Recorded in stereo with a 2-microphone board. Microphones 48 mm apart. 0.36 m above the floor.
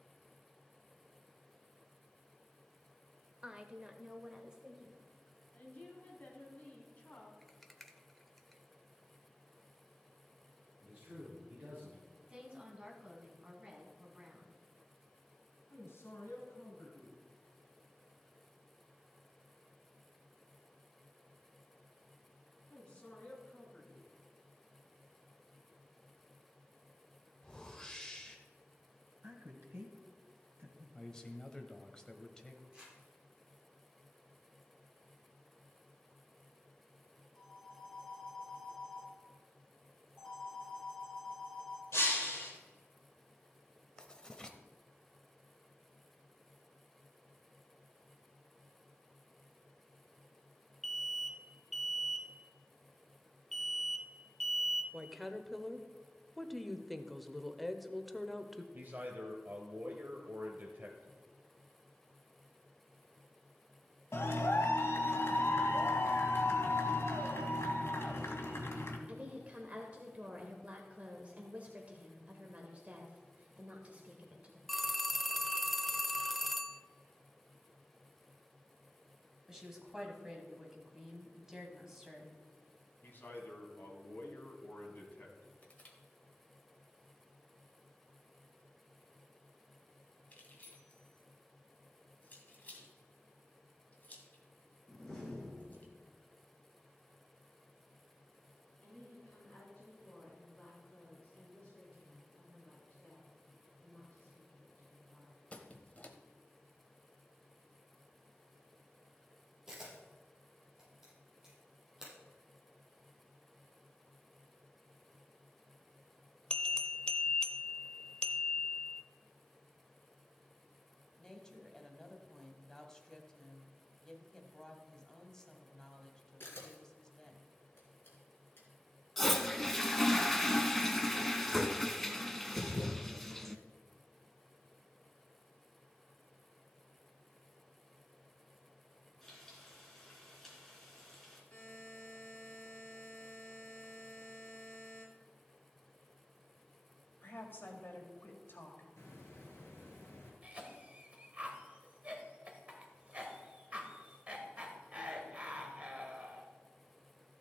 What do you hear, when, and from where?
3.4 s a woman speaking: 20° right (ahead or behind), 0.9 m; by 5.0 s 15° right (ahead or behind), 1.3 m
5.5 s a woman speaking: 30° left (ahead or behind), 3 m
7.4 s a rattle: 5° left (ahead or behind), 0.9 m
10.8 s a man speaking: 25° right (ahead or behind), 5.5 m
12.3 s a woman speaking: 25° right (ahead or behind), 3 m
15.7 s a man speaking: 65° left (ahead or behind), 4 m
22.7 s a man speaking: 20° left (ahead or behind), 3.5 m
27.4 s a whoosh: 15° left (ahead or behind), 1.4 m
29.2 s a man speaking: 55° right (ahead or behind), 1.8 m
30.9 s a man speaking: 15° left (ahead or behind), 1.4 m
32.7 s crumpling: 20° right (ahead or behind), 6 m
37.3 s a phone ringing: 20° right (ahead or behind), 5.5 m
41.9 s breaking glass: 65° left (ahead or behind), 5 m
44.0 s writing: 15° left (ahead or behind), 1.0 m
50.8 s an alarm: 5° left (ahead or behind), 0.7 m
54.9 s a woman speaking: centre (ahead or behind), 0.8 m
58.7 s a man speaking: 40° right (ahead or behind), 1.1 m
64.1 s a clap: 65° left (ahead or behind), 1.8 m
69.1 s a woman speaking: 30° right (ahead or behind), 1.4 m
74.7 s a phone ringing: 5° left (ahead or behind), 0.6 m
79.5 s a woman speaking: 10° right (ahead or behind), 2.5 m
83.0 s a man speaking: 40° left (ahead or behind), 2.5 m
85.6 s crushing: 30° left (ahead or behind), 2.0 m
90.3 s keys jangling: 35° left (ahead or behind), 2.0 m
94.9 s a door slam: 10° left (ahead or behind), 4 m
98.8 s a woman speaking: 20° left (ahead or behind), 5 m
105.5 s a squeak: 30° left (ahead or behind), 1.0 m
109.7 s a camera shutter: 10° right (ahead or behind), 5.5 m
116.5 s a bell: 25° left (ahead or behind), 0.6 m
121.2 s a woman speaking: 15° left (ahead or behind), 1.7 m
126.4 s a camera shutter: 50° left (ahead or behind), 3.5 m
129.2 s a toilet flushing: 5° left (ahead or behind), 0.9 m
132.6 s a thud: 55° left (ahead or behind), 2 m
139.2 s frying: 10° left (ahead or behind), 3 m
141.5 s a buzzer: 25° left (ahead or behind), 3.5 m
147.2 s a woman speaking: 45° left (ahead or behind), 2.0 m
149.0 s a hiss: 65° left (ahead or behind), 4.5 m
150.4 s a cough: 30° right (ahead or behind), 1.6 m